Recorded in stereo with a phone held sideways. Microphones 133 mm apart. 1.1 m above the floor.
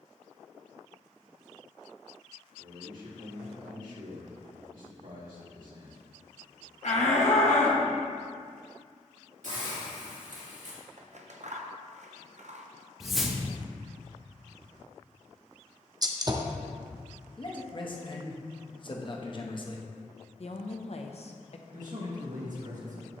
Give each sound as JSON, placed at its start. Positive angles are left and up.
{"t": 2.6, "sound": "a man speaking", "side_deg": -85, "distance_m": 2.0}
{"t": 6.8, "sound": "a shout", "side_deg": 60, "distance_m": 1.0}
{"t": 9.4, "sound": "a hiss", "side_deg": -70, "distance_m": 1.7}
{"t": 11.0, "sound": "scissors", "side_deg": -60, "distance_m": 0.5}
{"t": 13.0, "sound": "a whoosh", "side_deg": 0, "distance_m": 0.8}
{"t": 16.0, "sound": "a gunshot", "side_deg": -30, "distance_m": 0.6}
{"t": 17.4, "sound": "a man speaking", "side_deg": 40, "distance_m": 0.9}
{"t": 20.4, "sound": "a woman speaking", "side_deg": 50, "distance_m": 0.6}
{"t": 21.7, "sound": "a man speaking", "side_deg": -70, "distance_m": 1.8}